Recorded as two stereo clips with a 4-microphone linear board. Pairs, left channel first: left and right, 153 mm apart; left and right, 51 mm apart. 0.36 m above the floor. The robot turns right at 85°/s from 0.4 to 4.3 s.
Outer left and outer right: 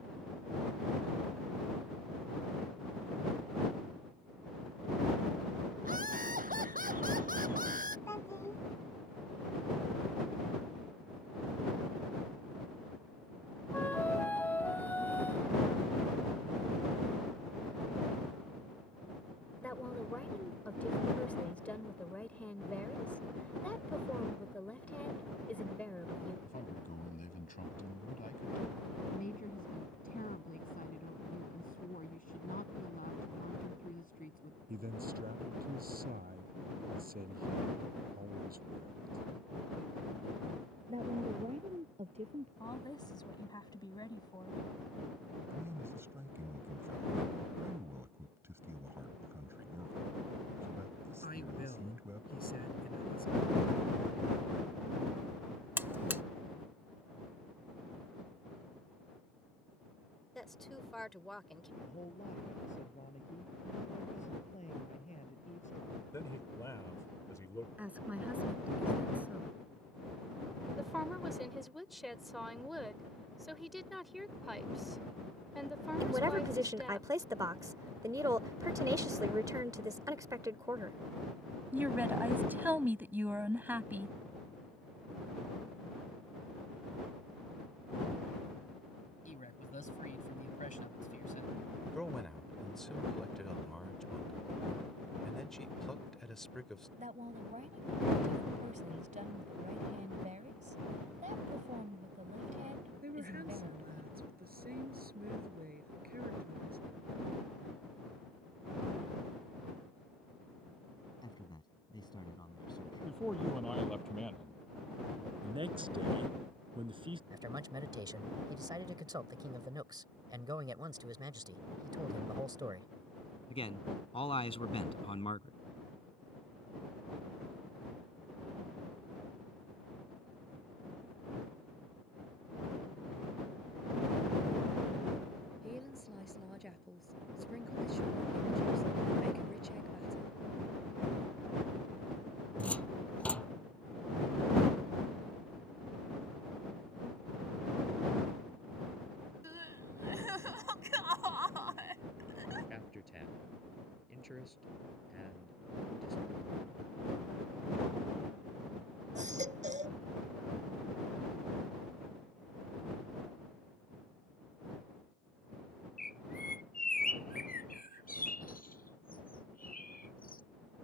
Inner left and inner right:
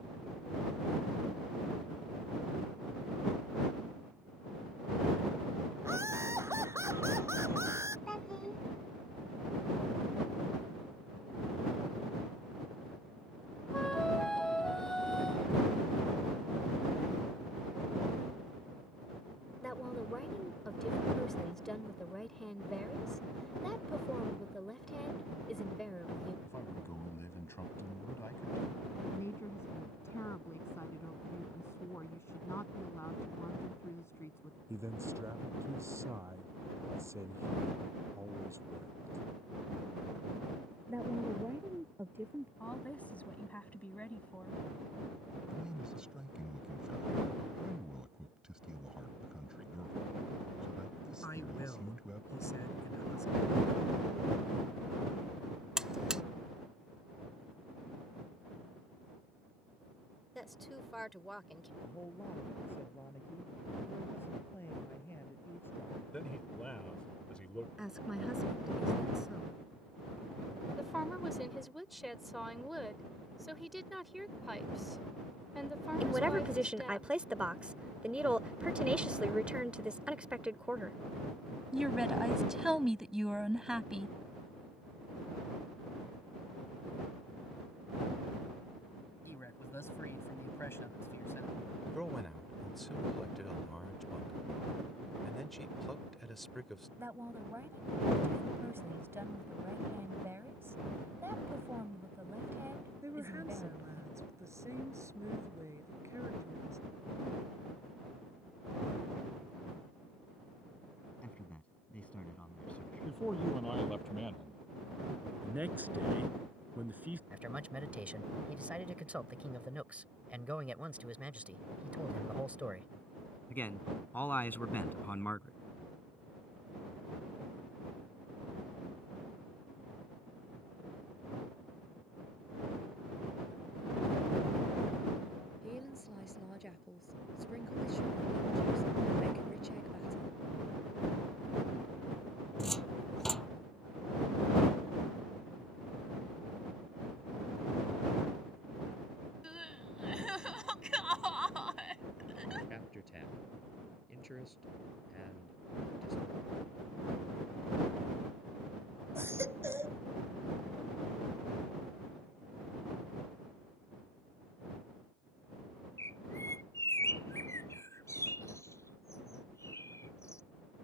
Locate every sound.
5.8 s laughter: 65° right (ahead or behind)
8.1 s a child speaking: 15° left (ahead or behind)
13.7 s a flute: 10° left (ahead or behind)
19.6 s a woman speaking: 10° left (ahead or behind)
26.4 s a man speaking: 60° left (ahead or behind)
29.1 s a woman speaking: 65° left (ahead or behind)
34.7 s a man speaking: 70° right (ahead or behind)
40.9 s a woman speaking: 45° right (ahead or behind)
42.6 s a woman speaking: 30° left (ahead or behind)
45.5 s a man speaking: 15° right (ahead or behind)
51.2 s a man speaking: 75° left (ahead or behind)
55.8 s a buzzer: 15° right (ahead or behind)
60.4 s a woman speaking: centre (ahead or behind)
61.8 s a man speaking: 50° left (ahead or behind)
66.1 s a man speaking: 20° left (ahead or behind)
67.8 s a woman speaking: 10° right (ahead or behind)
70.8 s a woman speaking: centre (ahead or behind)
76.0 s a woman speaking: 25° right (ahead or behind)
81.7 s a woman speaking: 10° right (ahead or behind)
89.2 s a man speaking: 60° left (ahead or behind)
91.8 s a man speaking: 5° left (ahead or behind)
97.0 s a woman speaking: 55° right (ahead or behind)
103.0 s a woman speaking: 80° right
111.2 s a man speaking: 30° left (ahead or behind)
113.0 s a man speaking: 5° left (ahead or behind)
115.4 s a man speaking: 35° right (ahead or behind)
117.3 s a man speaking: 25° right (ahead or behind)
123.5 s a man speaking: 40° left (ahead or behind)
135.6 s a woman speaking: centre (ahead or behind)
142.6 s a cupboard door: 10° left (ahead or behind)
149.4 s crying: 20° right (ahead or behind)
152.7 s a man speaking: centre (ahead or behind)
159.2 s a baby crying: 50° right (ahead or behind)
166.0 s a bird: 70° left (ahead or behind)